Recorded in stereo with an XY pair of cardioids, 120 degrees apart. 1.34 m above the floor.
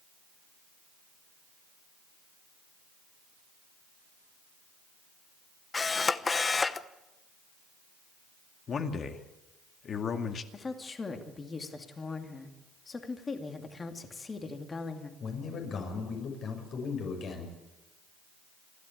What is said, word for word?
One day, a Roman... Sh- I felt sure it would be useless to warn her. So completely had the Count succeeded in gulling her. When they were gone, we looked out of the window again.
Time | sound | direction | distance
5.7 | a camera shutter | 25° left | 0.9 m
8.7 | a man speaking | 40° left | 2 m
10.5 | a woman speaking | 25° left | 2.5 m
15.2 | a man speaking | 50° left | 6.5 m